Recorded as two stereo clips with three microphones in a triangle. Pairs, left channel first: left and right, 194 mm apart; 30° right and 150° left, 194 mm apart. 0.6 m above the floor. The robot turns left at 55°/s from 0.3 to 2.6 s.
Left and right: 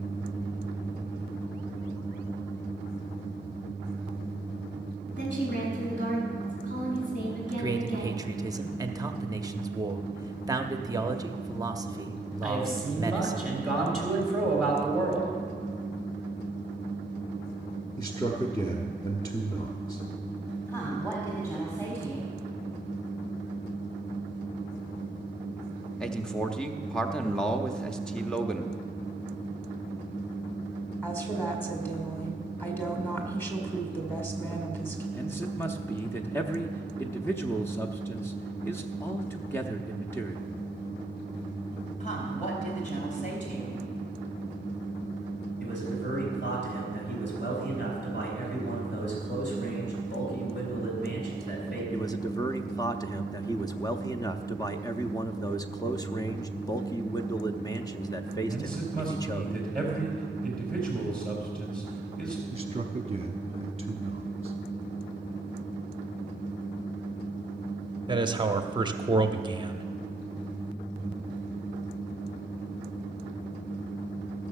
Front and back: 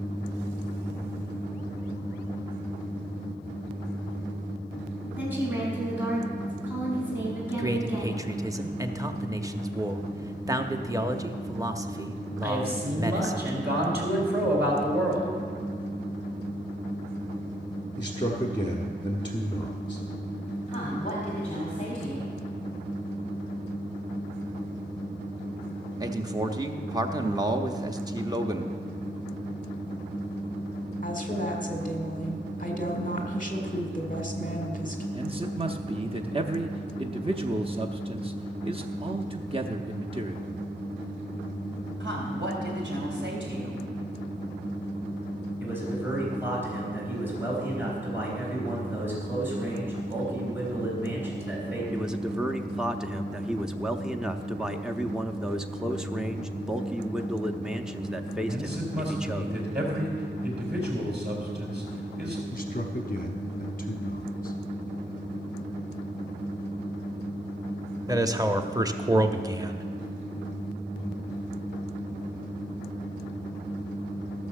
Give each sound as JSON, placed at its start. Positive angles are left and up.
{"t": 5.2, "sound": "a woman speaking", "azimuth_deg": 70, "distance_m": 5.0}
{"t": 7.6, "sound": "a man speaking", "azimuth_deg": -145, "distance_m": 0.7}
{"t": 12.4, "sound": "a man speaking", "azimuth_deg": 180, "distance_m": 3.5}
{"t": 18.0, "sound": "a man speaking", "azimuth_deg": 25, "distance_m": 0.9}
{"t": 20.7, "sound": "a woman speaking", "azimuth_deg": 15, "distance_m": 2.0}
{"t": 26.0, "sound": "a man speaking", "azimuth_deg": 170, "distance_m": 0.7}
{"t": 31.0, "sound": "a woman speaking", "azimuth_deg": 10, "distance_m": 1.8}
{"t": 35.1, "sound": "a man speaking", "azimuth_deg": 155, "distance_m": 0.7}
{"t": 42.0, "sound": "a woman speaking", "azimuth_deg": 140, "distance_m": 4.0}
{"t": 45.6, "sound": "a man speaking", "azimuth_deg": 70, "distance_m": 4.0}
{"t": 51.9, "sound": "a man speaking", "azimuth_deg": 70, "distance_m": 0.6}
{"t": 58.5, "sound": "a man speaking", "azimuth_deg": 175, "distance_m": 3.5}
{"t": 62.5, "sound": "a man speaking", "azimuth_deg": -45, "distance_m": 0.8}
{"t": 68.1, "sound": "a man speaking", "azimuth_deg": -145, "distance_m": 0.8}